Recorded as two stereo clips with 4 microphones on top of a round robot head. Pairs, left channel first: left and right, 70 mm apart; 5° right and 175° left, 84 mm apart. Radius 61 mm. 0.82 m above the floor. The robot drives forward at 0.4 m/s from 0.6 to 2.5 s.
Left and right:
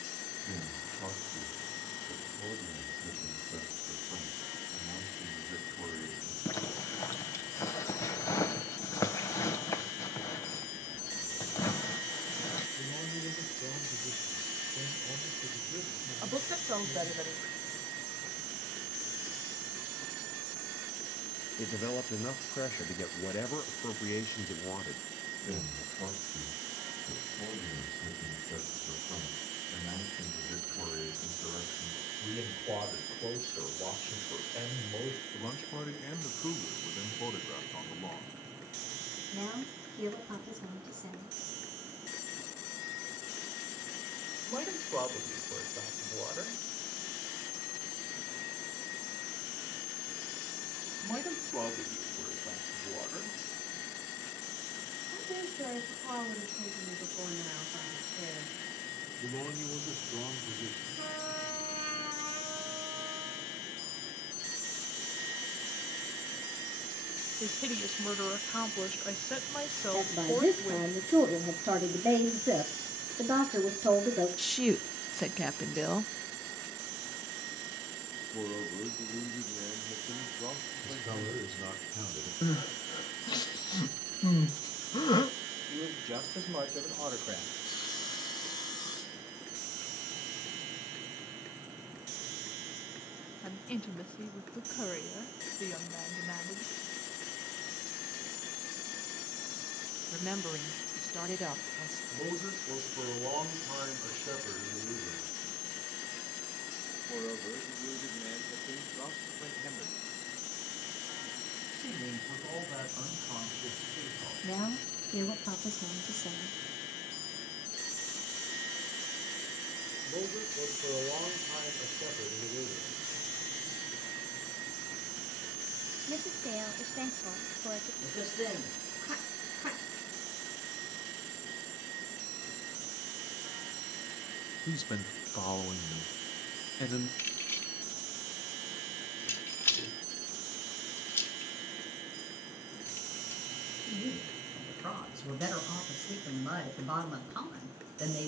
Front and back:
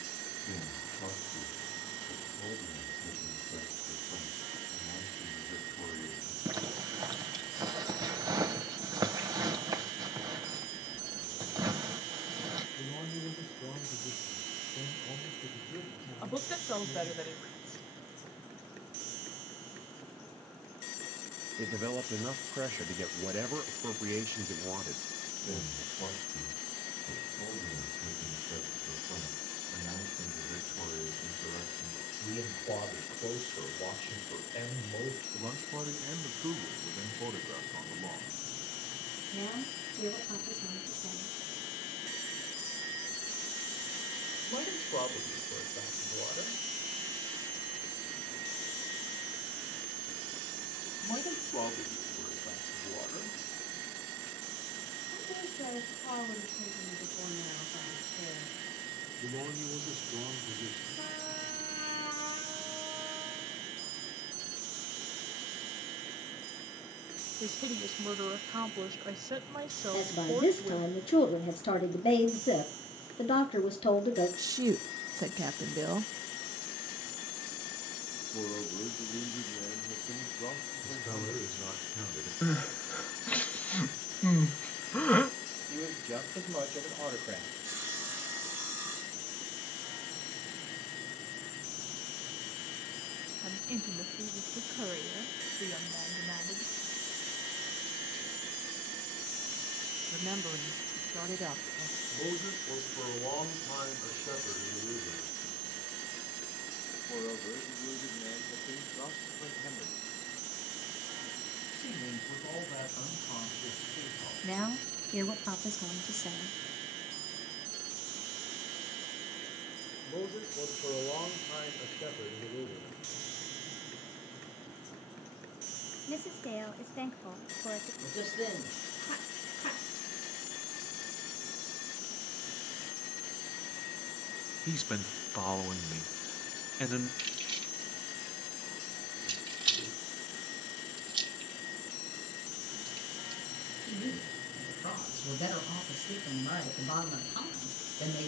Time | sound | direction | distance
0.4 | a man speaking | 35° right | 5.5 m
6.5 | a zipper | 130° left | 1.2 m
12.8 | a man speaking | 75° right | 3 m
16.2 | a woman speaking | 85° right | 1.0 m
21.6 | a man speaking | 125° left | 0.6 m
25.4 | a man speaking | 45° right | 5.5 m
32.2 | a man speaking | 30° right | 3.5 m
35.3 | a man speaking | 155° left | 1.2 m
39.3 | a woman speaking | 50° right | 8 m
44.5 | a man speaking | 10° right | 3 m
51.0 | a man speaking | 10° right | 2 m
55.1 | a woman speaking | 35° right | 5 m
59.2 | a man speaking | 150° left | 1.6 m
61.0 | a trumpet | 65° right | 4.5 m
67.4 | a woman speaking | 165° left | 0.8 m
69.9 | a woman speaking | 25° right | 1.4 m
74.4 | a woman speaking | straight behind | 0.5 m
78.3 | a man speaking | 35° right | 1.2 m
80.8 | a man speaking | 85° right | 2 m
82.4 | crying | 70° left | 0.9 m
85.7 | a man speaking | 115° right | 1.6 m
87.6 | sawing | 110° left | 1.5 m
93.4 | a woman speaking | 145° left | 0.8 m
100.1 | a woman speaking | straight behind | 1.0 m
102.1 | a man speaking | 60° right | 5 m
107.1 | a man speaking | 5° left | 1.5 m
111.7 | a man speaking | 40° right | 6.5 m
114.4 | a woman speaking | 80° left | 1.3 m
120.0 | a man speaking | 60° right | 2.5 m
126.1 | a woman speaking | 55° right | 0.9 m
128.0 | a man speaking | 40° right | 7.5 m
134.7 | a man speaking | 75° left | 0.8 m
137.2 | keys jangling | 145° left | 1.6 m
143.9 | a woman speaking | 10° right | 4 m